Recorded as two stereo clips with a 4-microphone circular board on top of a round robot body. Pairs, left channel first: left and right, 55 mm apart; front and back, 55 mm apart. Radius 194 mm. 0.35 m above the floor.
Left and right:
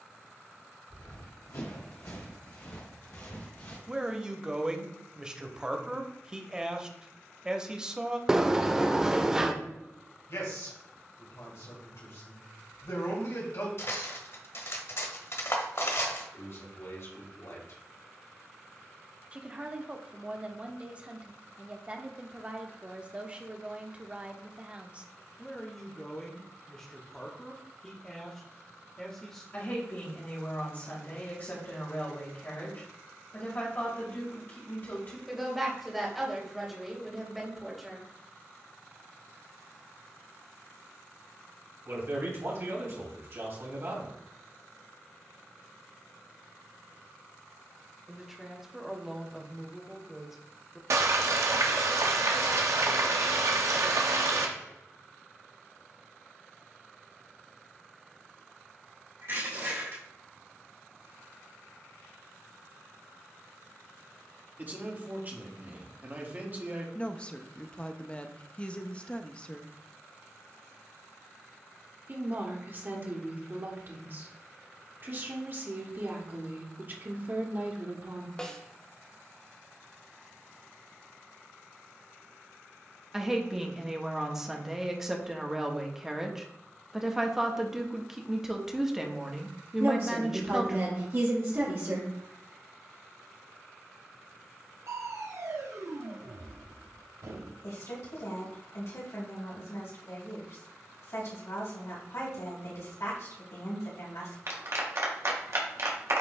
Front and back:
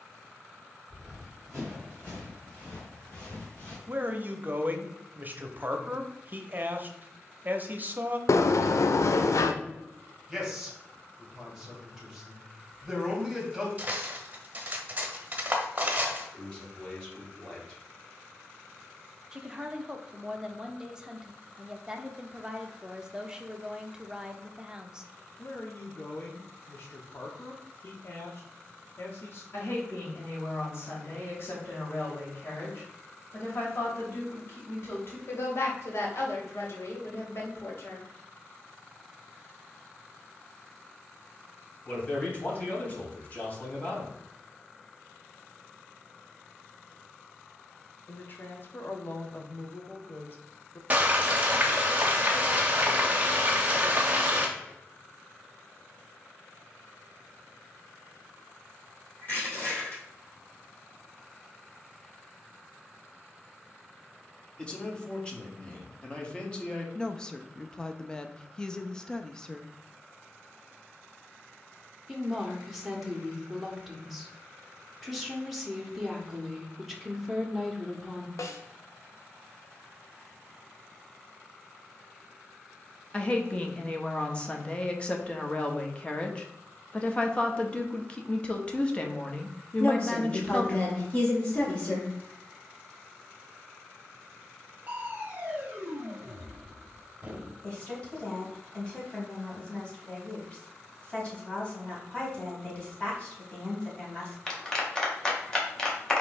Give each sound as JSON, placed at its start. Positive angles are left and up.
{"t": 0.9, "sound": "running footsteps", "azimuth_deg": 95, "distance_m": 1.7}
{"t": 3.9, "sound": "a man speaking", "azimuth_deg": -155, "distance_m": 1.1}
{"t": 8.3, "sound": "a sliding door", "azimuth_deg": -10, "distance_m": 0.5}
{"t": 10.3, "sound": "a man speaking", "azimuth_deg": 95, "distance_m": 3.0}
{"t": 13.8, "sound": "cutlery clinking", "azimuth_deg": 125, "distance_m": 1.1}
{"t": 16.3, "sound": "a man speaking", "azimuth_deg": 75, "distance_m": 3.0}
{"t": 19.3, "sound": "a woman speaking", "azimuth_deg": -125, "distance_m": 1.2}
{"t": 25.4, "sound": "a man speaking", "azimuth_deg": 15, "distance_m": 1.4}
{"t": 29.5, "sound": "a woman speaking", "azimuth_deg": 40, "distance_m": 2.5}
{"t": 35.3, "sound": "a woman speaking", "azimuth_deg": -5, "distance_m": 2.5}
{"t": 41.9, "sound": "a man speaking", "azimuth_deg": -60, "distance_m": 3.5}
{"t": 48.1, "sound": "a woman speaking", "azimuth_deg": -10, "distance_m": 1.6}
{"t": 50.9, "sound": "frying", "azimuth_deg": -120, "distance_m": 0.6}
{"t": 59.2, "sound": "crushing", "azimuth_deg": -55, "distance_m": 3.0}
{"t": 64.6, "sound": "a man speaking", "azimuth_deg": -60, "distance_m": 1.8}
{"t": 67.0, "sound": "a woman speaking", "azimuth_deg": 55, "distance_m": 0.8}
{"t": 72.1, "sound": "a woman speaking", "azimuth_deg": -95, "distance_m": 1.7}
{"t": 78.4, "sound": "a snare drum", "azimuth_deg": 15, "distance_m": 0.8}
{"t": 83.1, "sound": "a woman speaking", "azimuth_deg": -20, "distance_m": 1.2}
{"t": 89.8, "sound": "a woman speaking", "azimuth_deg": -65, "distance_m": 2.0}
{"t": 94.9, "sound": "crushing", "azimuth_deg": -120, "distance_m": 0.7}
{"t": 97.6, "sound": "a woman speaking", "azimuth_deg": 70, "distance_m": 3.0}
{"t": 104.5, "sound": "a clap", "azimuth_deg": -75, "distance_m": 1.8}